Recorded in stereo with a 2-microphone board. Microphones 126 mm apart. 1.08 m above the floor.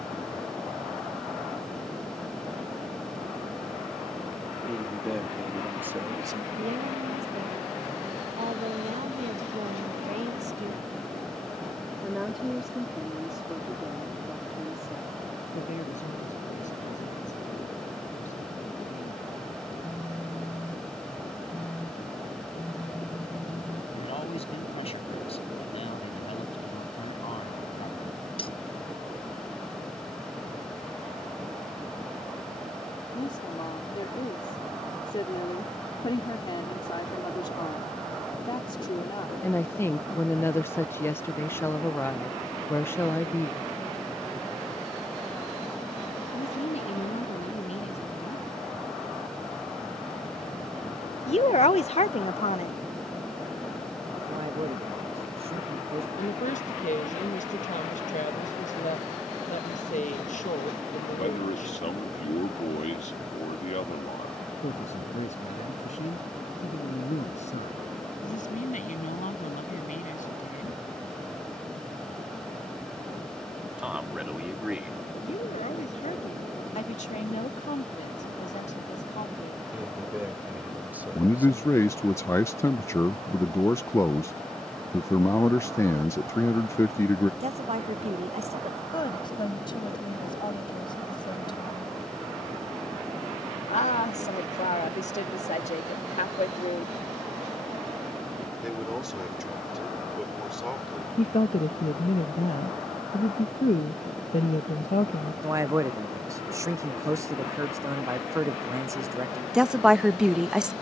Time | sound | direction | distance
4.7 | a man speaking | 10° left (ahead or behind) | ?
6.5 | a woman speaking | 65° right (ahead or behind) | ?
12.0 | a woman speaking | 5° right (ahead or behind) | ?
15.5 | a woman speaking | 75° left (ahead or behind) | ?
19.7 | a phone buzzing | 15° left (ahead or behind) | ?
23.9 | a man speaking | 50° left (ahead or behind) | ?
28.4 | keys jangling | 45° left (ahead or behind) | ?
33.1 | a woman speaking | 40° left (ahead or behind) | ?
39.4 | a woman speaking | 20° left (ahead or behind) | ?
46.3 | a woman speaking | 60° left (ahead or behind) | ?
51.3 | a woman speaking | 60° left (ahead or behind) | ?
54.3 | a man speaking | 55° right (ahead or behind) | ?
56.2 | a woman speaking | 80° left | ?
61.2 | a man speaking | 65° left (ahead or behind) | ?
64.6 | a man speaking | 65° left (ahead or behind) | ?
68.2 | a woman speaking | 85° left | ?
73.8 | a man speaking | 10° right (ahead or behind) | ?
75.2 | a woman speaking | 65° left (ahead or behind) | ?
76.8 | a woman speaking | 70° left (ahead or behind) | ?
79.7 | a man speaking | 15° right (ahead or behind) | ?
81.2 | a man speaking | 20° left (ahead or behind) | ?
87.4 | a woman speaking | 60° right (ahead or behind) | ?
88.9 | a woman speaking | 40° left (ahead or behind) | ?
93.7 | a woman speaking | 65° left (ahead or behind) | ?
98.6 | a man speaking | 5° right (ahead or behind) | ?
101.2 | a woman speaking | 65° left (ahead or behind) | ?
105.4 | a man speaking | 25° right (ahead or behind) | ?
109.5 | a woman speaking | 5° right (ahead or behind) | ?